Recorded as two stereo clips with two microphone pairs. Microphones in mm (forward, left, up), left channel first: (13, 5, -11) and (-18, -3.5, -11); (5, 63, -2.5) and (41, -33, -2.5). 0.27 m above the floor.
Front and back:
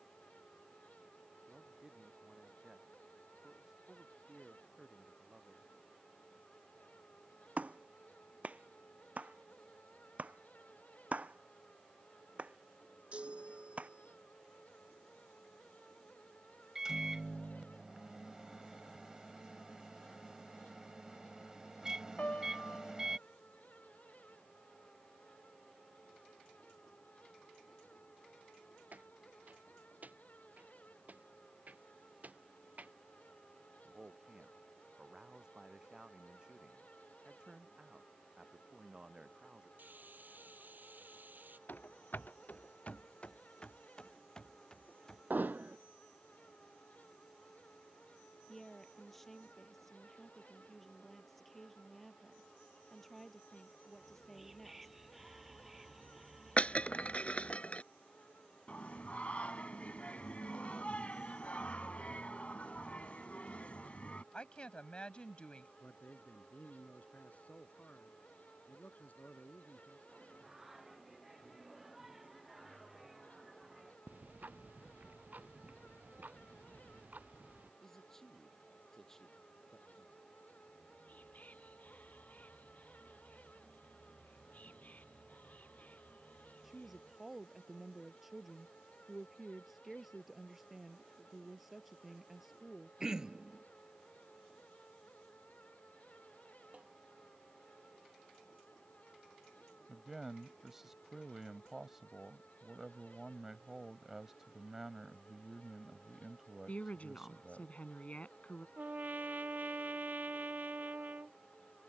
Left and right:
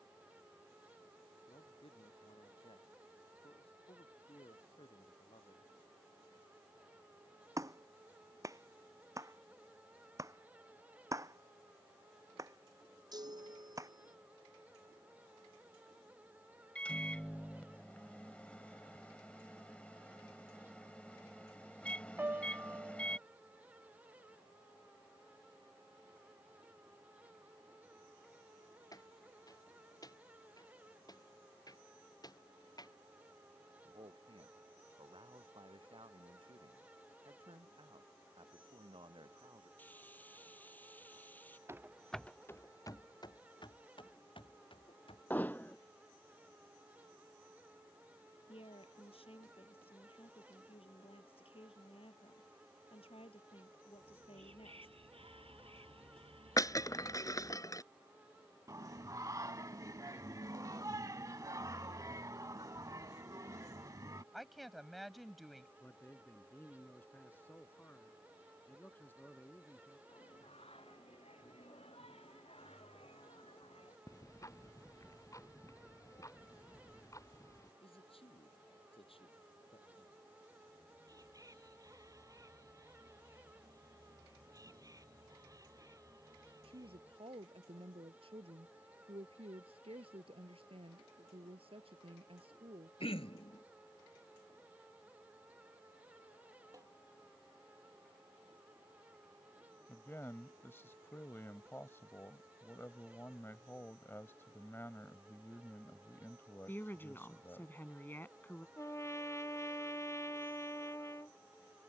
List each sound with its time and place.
1.5 s a man speaking: 125° left
7.6 s a clap: 125° right
13.1 s a chime: 115° right
16.8 s a microwave: 165° left
22.2 s a piano: 5° right
28.9 s footsteps: 165° left; by 33.0 s 160° left
33.8 s a man speaking: 100° right
39.8 s frying: 175° right
41.7 s running footsteps: 5° right; by 45.2 s 85° left
45.3 s hammering: 175° right
48.5 s a woman speaking: 95° left
54.0 s whispering: 80° right
56.6 s breaking glass: 60° left
58.7 s singing: 20° right
64.3 s a woman speaking: 20° left
65.8 s a man speaking: 40° left
70.1 s singing: 115° left
74.1 s ticking: 170° left
77.8 s a man speaking: 90° left
80.7 s whispering: 15° right
86.6 s a woman speaking: 85° right
93.0 s throat clearing: 125° left
96.7 s a snare drum: 120° right
99.9 s a man speaking: 130° left
106.7 s a woman speaking: 45° left
108.8 s a trumpet: 170° left